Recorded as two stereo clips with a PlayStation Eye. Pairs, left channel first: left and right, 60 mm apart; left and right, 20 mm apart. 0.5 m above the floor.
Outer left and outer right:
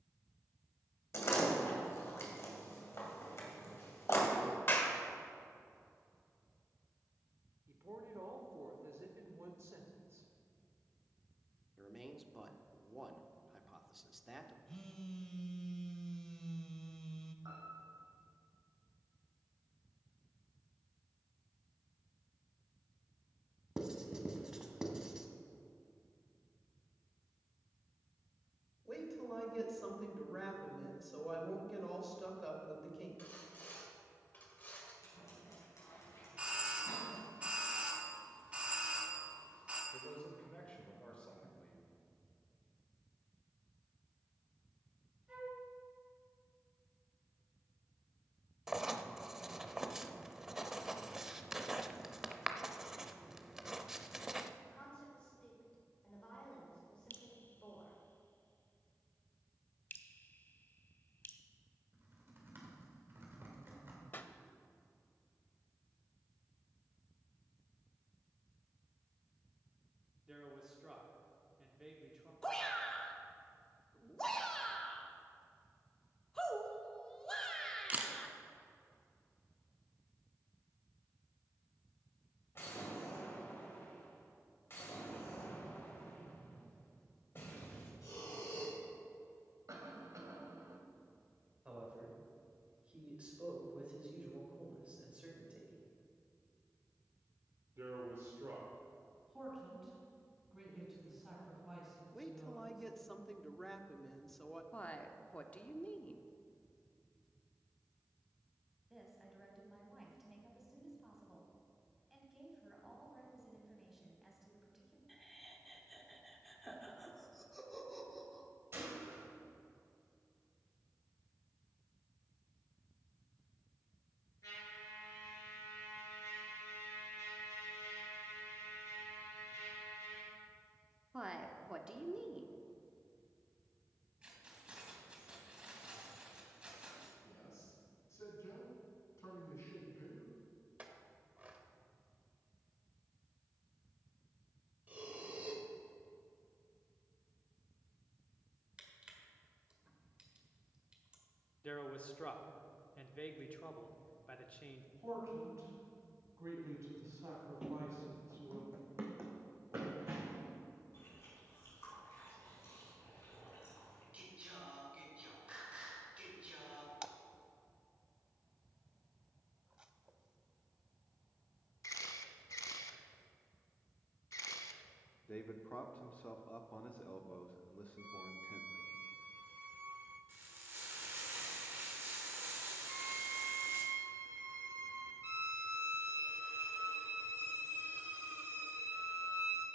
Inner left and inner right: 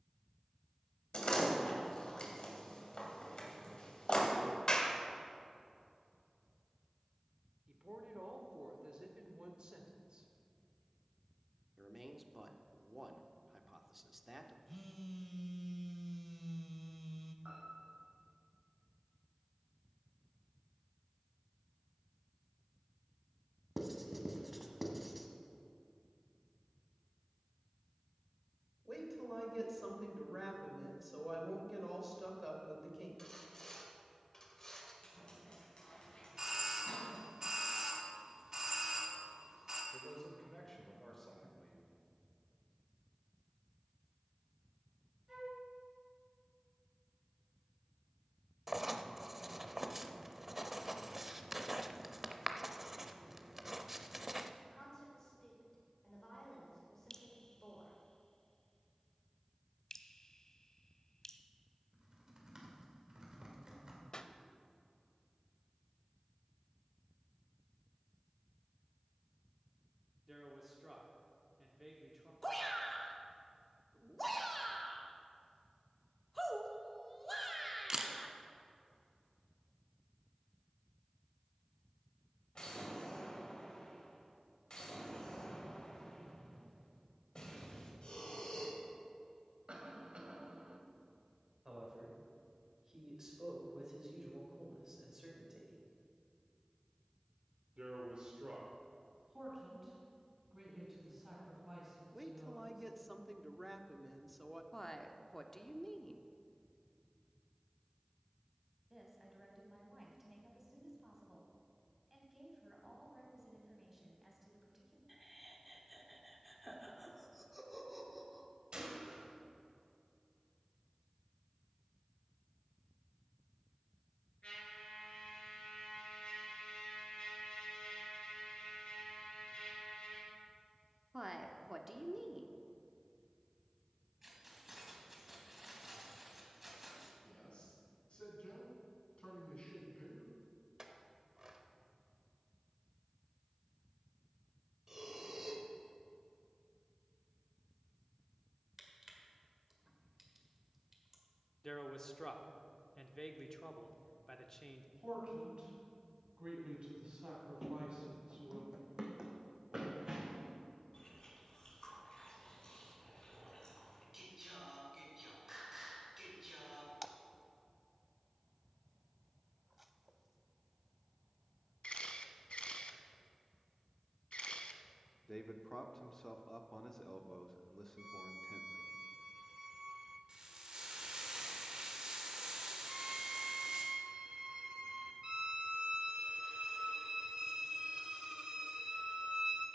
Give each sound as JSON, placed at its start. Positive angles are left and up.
{"t": 1.1, "sound": "a door slam", "side_deg": 50, "distance_m": 2.5}
{"t": 4.7, "sound": "a clap", "side_deg": 40, "distance_m": 1.2}
{"t": 7.7, "sound": "a woman speaking", "side_deg": -50, "distance_m": 1.2}
{"t": 11.8, "sound": "a man speaking", "side_deg": -5, "distance_m": 0.8}
{"t": 14.7, "sound": "a phone buzzing", "side_deg": 10, "distance_m": 0.8}
{"t": 17.4, "sound": "a piano", "side_deg": -85, "distance_m": 4.0}
{"t": 23.8, "sound": "writing", "side_deg": -10, "distance_m": 1.1}
{"t": 28.9, "sound": "a woman speaking", "side_deg": 0, "distance_m": 2.0}
{"t": 33.2, "sound": "sawing", "side_deg": 30, "distance_m": 1.8}
{"t": 35.0, "sound": "scissors", "side_deg": 60, "distance_m": 4.5}
{"t": 36.4, "sound": "a doorbell", "side_deg": -20, "distance_m": 1.4}
{"t": 39.9, "sound": "a man speaking", "side_deg": 20, "distance_m": 1.4}
{"t": 45.3, "sound": "a flute", "side_deg": -20, "distance_m": 3.0}
{"t": 48.7, "sound": "writing", "side_deg": -10, "distance_m": 0.5}
{"t": 54.7, "sound": "a woman speaking", "side_deg": 20, "distance_m": 2.0}
{"t": 57.1, "sound": "dripping", "side_deg": 35, "distance_m": 0.6}
{"t": 61.9, "sound": "typing on a keyboard", "side_deg": -40, "distance_m": 2.0}
{"t": 64.1, "sound": "a pop", "side_deg": 35, "distance_m": 0.6}
{"t": 70.3, "sound": "a man speaking", "side_deg": -10, "distance_m": 1.3}
{"t": 72.4, "sound": "a shout", "side_deg": 10, "distance_m": 1.1}
{"t": 77.9, "sound": "a camera shutter", "side_deg": -30, "distance_m": 1.2}
{"t": 82.5, "sound": "an explosion", "side_deg": 40, "distance_m": 2.5}
{"t": 88.0, "sound": "breathing", "side_deg": 65, "distance_m": 4.0}
{"t": 89.7, "sound": "a cough", "side_deg": -65, "distance_m": 2.0}
{"t": 91.7, "sound": "a man speaking", "side_deg": -20, "distance_m": 2.5}
{"t": 97.8, "sound": "a man speaking", "side_deg": -50, "distance_m": 1.5}
{"t": 99.3, "sound": "a man speaking", "side_deg": -5, "distance_m": 3.5}
{"t": 102.1, "sound": "a woman speaking", "side_deg": 5, "distance_m": 0.7}
{"t": 104.7, "sound": "a woman speaking", "side_deg": 25, "distance_m": 0.7}
{"t": 108.9, "sound": "a woman speaking", "side_deg": -5, "distance_m": 3.0}
{"t": 115.1, "sound": "laughter", "side_deg": 0, "distance_m": 1.5}
{"t": 118.7, "sound": "a gunshot", "side_deg": -45, "distance_m": 2.5}
{"t": 124.4, "sound": "a trumpet", "side_deg": 70, "distance_m": 4.5}
{"t": 131.1, "sound": "a woman speaking", "side_deg": -15, "distance_m": 0.8}
{"t": 134.2, "sound": "keys jangling", "side_deg": -20, "distance_m": 2.5}
{"t": 137.2, "sound": "a man speaking", "side_deg": 60, "distance_m": 3.5}
{"t": 140.8, "sound": "a clink", "side_deg": -25, "distance_m": 1.1}
{"t": 144.9, "sound": "breathing", "side_deg": -30, "distance_m": 1.4}
{"t": 148.8, "sound": "crushing", "side_deg": -15, "distance_m": 1.8}
{"t": 151.6, "sound": "a man speaking", "side_deg": 25, "distance_m": 0.9}
{"t": 154.9, "sound": "a man speaking", "side_deg": -60, "distance_m": 3.5}
{"t": 157.6, "sound": "running footsteps", "side_deg": -10, "distance_m": 0.8}
{"t": 160.9, "sound": "chewing", "side_deg": 50, "distance_m": 4.5}
{"t": 164.1, "sound": "singing", "side_deg": -20, "distance_m": 3.0}
{"t": 167.0, "sound": "a splash", "side_deg": -15, "distance_m": 0.6}
{"t": 171.8, "sound": "a camera shutter", "side_deg": 70, "distance_m": 0.8}
{"t": 175.3, "sound": "a man speaking", "side_deg": 25, "distance_m": 0.7}
{"t": 178.0, "sound": "a violin", "side_deg": -35, "distance_m": 1.0}
{"t": 180.3, "sound": "frying", "side_deg": -45, "distance_m": 2.0}
{"t": 182.8, "sound": "a violin", "side_deg": -75, "distance_m": 1.2}
{"t": 185.2, "sound": "a violin", "side_deg": -40, "distance_m": 1.1}